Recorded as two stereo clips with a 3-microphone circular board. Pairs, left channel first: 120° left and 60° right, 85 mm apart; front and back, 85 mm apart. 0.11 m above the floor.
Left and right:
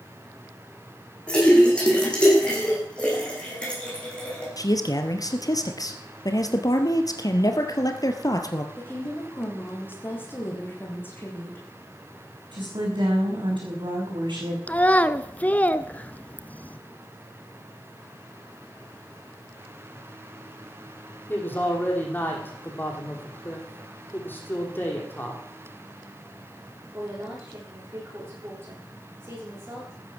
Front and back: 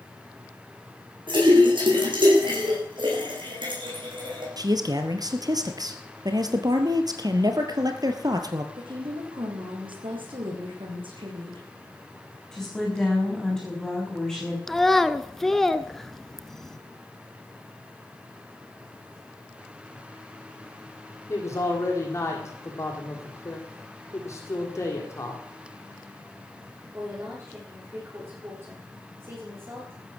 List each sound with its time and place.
1.3 s a splash: 160° right, 7.5 m
4.6 s a man speaking: 155° left, 2 m
8.8 s a woman speaking: 175° right, 6 m
12.5 s a woman speaking: 85° right, 7.5 m
14.7 s a child speaking: 80° left, 0.8 m
21.3 s a man speaking: 55° left, 5.5 m
26.9 s a woman speaking: 120° right, 9.5 m